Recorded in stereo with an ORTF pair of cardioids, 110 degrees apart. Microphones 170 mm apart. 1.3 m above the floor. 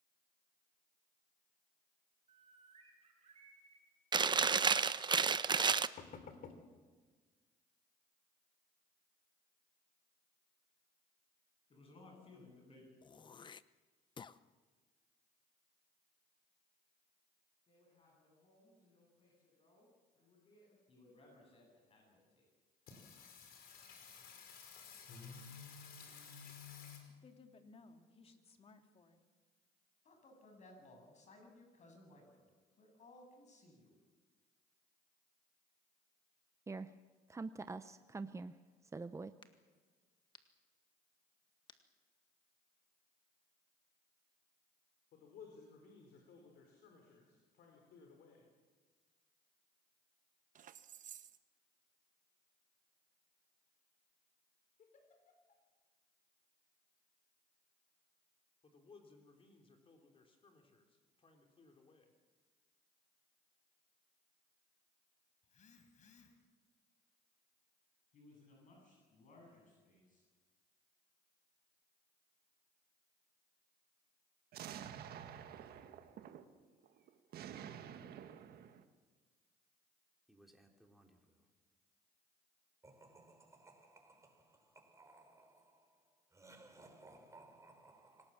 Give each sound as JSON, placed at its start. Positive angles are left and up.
{"t": 2.3, "sound": "a bird", "azimuth_deg": -35, "distance_m": 6.5}
{"t": 4.1, "sound": "chewing", "azimuth_deg": -25, "distance_m": 0.7}
{"t": 6.0, "sound": "knocking", "azimuth_deg": 55, "distance_m": 3.0}
{"t": 11.7, "sound": "a man speaking", "azimuth_deg": 30, "distance_m": 10.0}
{"t": 13.0, "sound": "throat clearing", "azimuth_deg": 25, "distance_m": 0.6}
{"t": 17.7, "sound": "a woman speaking", "azimuth_deg": 35, "distance_m": 10.0}
{"t": 20.9, "sound": "a man speaking", "azimuth_deg": 35, "distance_m": 8.5}
{"t": 22.9, "sound": "singing", "azimuth_deg": 65, "distance_m": 5.0}
{"t": 27.1, "sound": "a woman speaking", "azimuth_deg": 35, "distance_m": 3.0}
{"t": 30.1, "sound": "a man speaking", "azimuth_deg": 45, "distance_m": 8.0}
{"t": 36.7, "sound": "a woman speaking", "azimuth_deg": -20, "distance_m": 0.7}
{"t": 39.4, "sound": "a crack", "azimuth_deg": 25, "distance_m": 1.8}
{"t": 45.1, "sound": "a man speaking", "azimuth_deg": 70, "distance_m": 5.0}
{"t": 50.5, "sound": "keys jangling", "azimuth_deg": -50, "distance_m": 1.0}
{"t": 54.8, "sound": "a giggle", "azimuth_deg": 50, "distance_m": 5.0}
{"t": 58.6, "sound": "a man speaking", "azimuth_deg": 30, "distance_m": 3.5}
{"t": 65.4, "sound": "a phone buzzing", "azimuth_deg": 45, "distance_m": 3.5}
{"t": 68.1, "sound": "a man speaking", "azimuth_deg": 50, "distance_m": 9.5}
{"t": 74.5, "sound": "an explosion", "azimuth_deg": -65, "distance_m": 1.5}
{"t": 80.3, "sound": "a man speaking", "azimuth_deg": 0, "distance_m": 3.0}
{"t": 82.8, "sound": "laughter", "azimuth_deg": -20, "distance_m": 5.0}